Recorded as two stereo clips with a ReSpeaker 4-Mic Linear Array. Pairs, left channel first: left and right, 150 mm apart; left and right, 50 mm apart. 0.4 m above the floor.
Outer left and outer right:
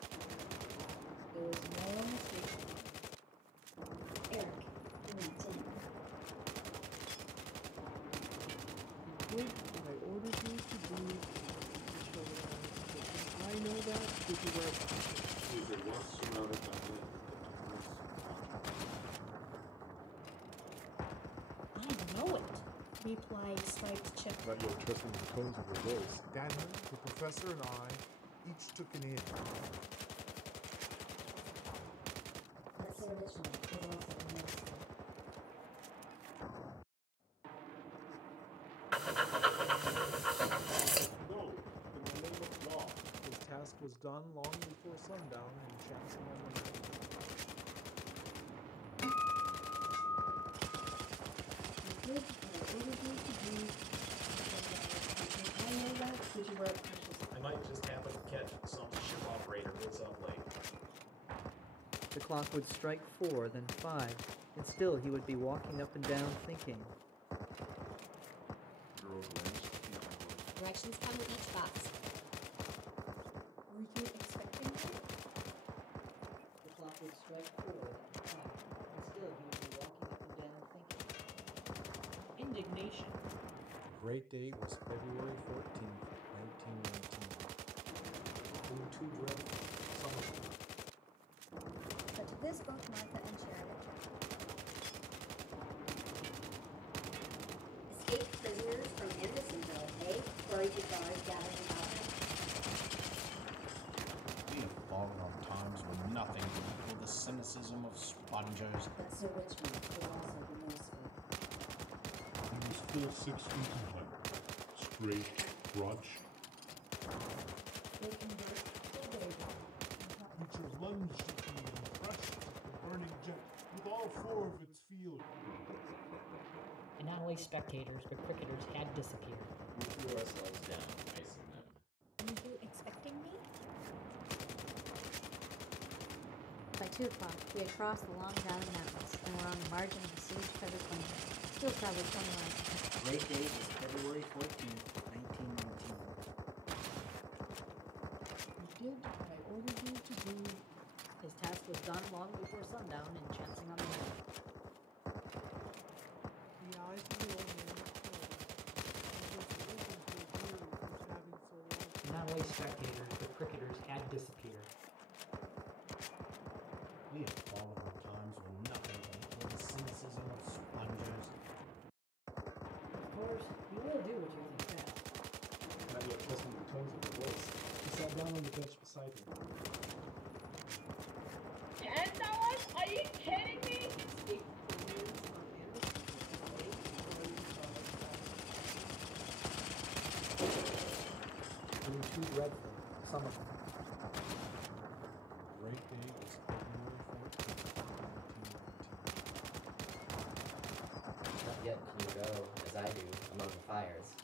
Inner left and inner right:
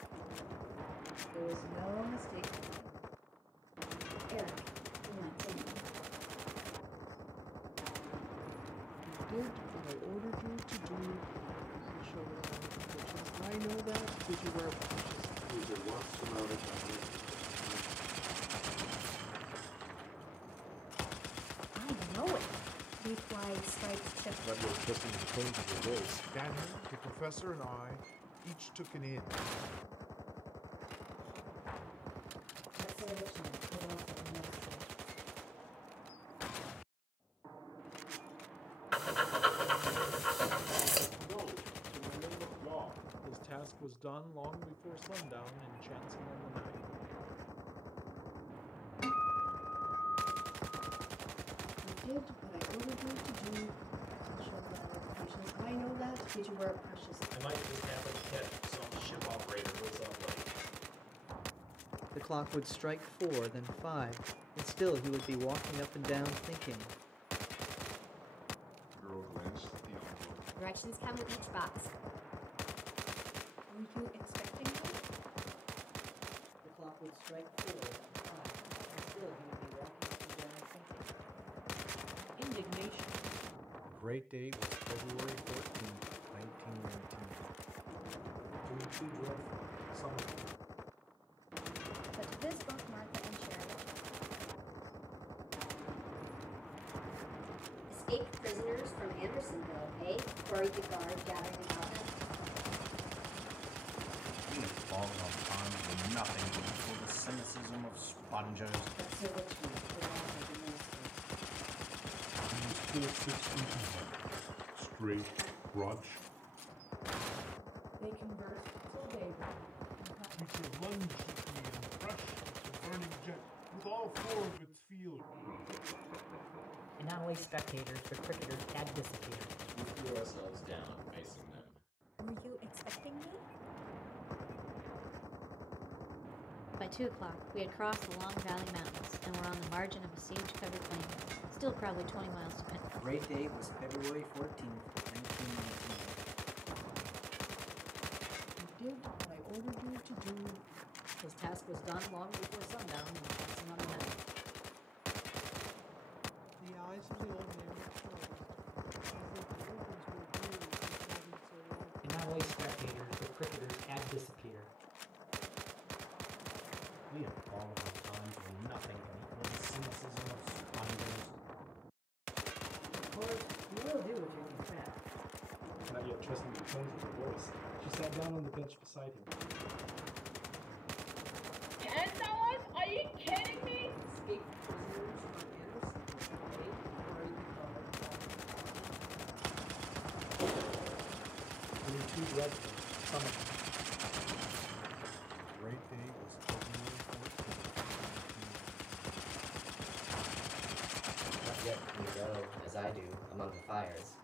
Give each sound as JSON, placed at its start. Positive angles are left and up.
{"t": 1.3, "sound": "a woman speaking", "side_deg": -65, "distance_m": 5.5}
{"t": 4.3, "sound": "a woman speaking", "side_deg": -45, "distance_m": 8.0}
{"t": 9.1, "sound": "a woman speaking", "side_deg": -15, "distance_m": 0.8}
{"t": 15.4, "sound": "a man speaking", "side_deg": -40, "distance_m": 9.5}
{"t": 21.8, "sound": "a woman speaking", "side_deg": 45, "distance_m": 2.0}
{"t": 24.4, "sound": "a man speaking", "side_deg": -10, "distance_m": 1.0}
{"t": 26.3, "sound": "a man speaking", "side_deg": 20, "distance_m": 0.8}
{"t": 32.8, "sound": "a woman speaking", "side_deg": -35, "distance_m": 9.0}
{"t": 38.9, "sound": "breathing", "side_deg": -5, "distance_m": 2.0}
{"t": 41.2, "sound": "a man speaking", "side_deg": -45, "distance_m": 7.5}
{"t": 43.2, "sound": "a man speaking", "side_deg": 20, "distance_m": 0.8}
{"t": 49.0, "sound": "a guitar", "side_deg": 15, "distance_m": 1.3}
{"t": 51.8, "sound": "a woman speaking", "side_deg": -10, "distance_m": 4.5}
{"t": 57.3, "sound": "a man speaking", "side_deg": 0, "distance_m": 5.5}
{"t": 62.1, "sound": "a man speaking", "side_deg": 15, "distance_m": 0.8}
{"t": 68.9, "sound": "a man speaking", "side_deg": -10, "distance_m": 4.0}
{"t": 70.6, "sound": "a woman speaking", "side_deg": 40, "distance_m": 1.2}
{"t": 73.7, "sound": "a woman speaking", "side_deg": -25, "distance_m": 1.5}
{"t": 76.6, "sound": "a man speaking", "side_deg": -35, "distance_m": 9.0}
{"t": 82.2, "sound": "a woman speaking", "side_deg": -45, "distance_m": 3.0}
{"t": 83.9, "sound": "a man speaking", "side_deg": -35, "distance_m": 1.0}
{"t": 88.7, "sound": "a man speaking", "side_deg": 0, "distance_m": 3.5}
{"t": 92.2, "sound": "a woman speaking", "side_deg": 25, "distance_m": 2.0}
{"t": 97.9, "sound": "a woman speaking", "side_deg": -10, "distance_m": 8.0}
{"t": 104.5, "sound": "a man speaking", "side_deg": -40, "distance_m": 2.5}
{"t": 109.0, "sound": "a woman speaking", "side_deg": -15, "distance_m": 7.5}
{"t": 112.5, "sound": "a man speaking", "side_deg": -60, "distance_m": 2.0}
{"t": 115.2, "sound": "keys jangling", "side_deg": -70, "distance_m": 5.0}
{"t": 118.0, "sound": "a woman speaking", "side_deg": -35, "distance_m": 6.5}
{"t": 120.4, "sound": "a man speaking", "side_deg": 30, "distance_m": 2.5}
{"t": 125.3, "sound": "laughter", "side_deg": -35, "distance_m": 4.5}
{"t": 127.0, "sound": "a man speaking", "side_deg": 45, "distance_m": 1.9}
{"t": 129.8, "sound": "a man speaking", "side_deg": -5, "distance_m": 9.0}
{"t": 132.2, "sound": "a woman speaking", "side_deg": -50, "distance_m": 1.4}
{"t": 136.8, "sound": "a woman speaking", "side_deg": 20, "distance_m": 0.9}
{"t": 142.9, "sound": "a man speaking", "side_deg": 0, "distance_m": 3.0}
{"t": 148.6, "sound": "a woman speaking", "side_deg": -40, "distance_m": 2.5}
{"t": 151.2, "sound": "a man speaking", "side_deg": 10, "distance_m": 1.4}
{"t": 156.6, "sound": "a woman speaking", "side_deg": -15, "distance_m": 0.9}
{"t": 162.0, "sound": "a man speaking", "side_deg": 5, "distance_m": 3.5}
{"t": 167.1, "sound": "a man speaking", "side_deg": -65, "distance_m": 2.5}
{"t": 173.0, "sound": "a man speaking", "side_deg": -50, "distance_m": 6.0}
{"t": 175.9, "sound": "a man speaking", "side_deg": -25, "distance_m": 3.5}
{"t": 181.8, "sound": "a shout", "side_deg": -15, "distance_m": 2.0}
{"t": 184.0, "sound": "a woman speaking", "side_deg": -40, "distance_m": 7.5}
{"t": 190.4, "sound": "a clap", "side_deg": 0, "distance_m": 8.5}
{"t": 191.8, "sound": "a man speaking", "side_deg": 10, "distance_m": 1.8}
{"t": 195.4, "sound": "a man speaking", "side_deg": -40, "distance_m": 1.7}
{"t": 201.4, "sound": "a man speaking", "side_deg": -10, "distance_m": 8.5}